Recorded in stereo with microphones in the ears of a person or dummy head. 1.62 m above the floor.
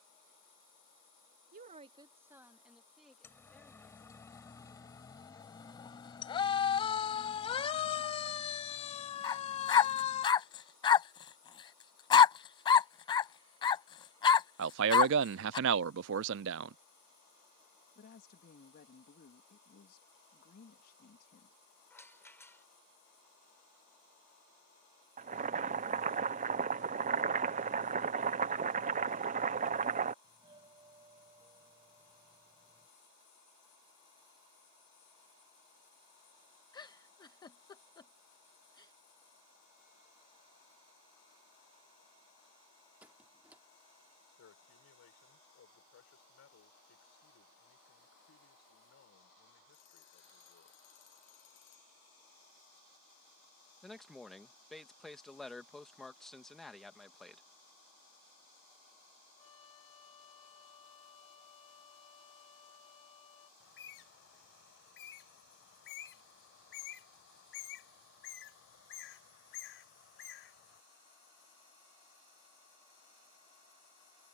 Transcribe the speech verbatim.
You are a good son, and the fig is very nice. I'll fire a gun half an hour before sundown. But as to being red and blue, it was greenish in tint. Their accumulation of the precious metals exceeded anything previously known in the history of the world. The next morning, Bates placed a letter postmarked Cincinnati at my plate.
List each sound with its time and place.
1.5 s a woman speaking: 55° right (ahead or behind); by 4.2 s 5° left (ahead or behind)
3.2 s a siren: 20° left (ahead or behind); by 10.2 s 45° left (ahead or behind)
9.2 s a dog barking: 30° left (ahead or behind)
14.6 s a man speaking: 70° right (ahead or behind)
17.9 s a woman speaking: 60° left (ahead or behind)
21.9 s a rattle: 10° left (ahead or behind)
25.2 s boiling: 40° right (ahead or behind)
30.2 s a doorbell: 25° right (ahead or behind)
36.7 s a giggle: 20° left (ahead or behind)
43.0 s a squeak: 10° right (ahead or behind)
44.4 s a man speaking: 75° left (ahead or behind)
49.7 s a phone ringing: 50° left (ahead or behind)
53.8 s a man speaking: 5° right (ahead or behind)
59.4 s a trumpet: 40° left (ahead or behind)
63.6 s a bird: 75° left (ahead or behind)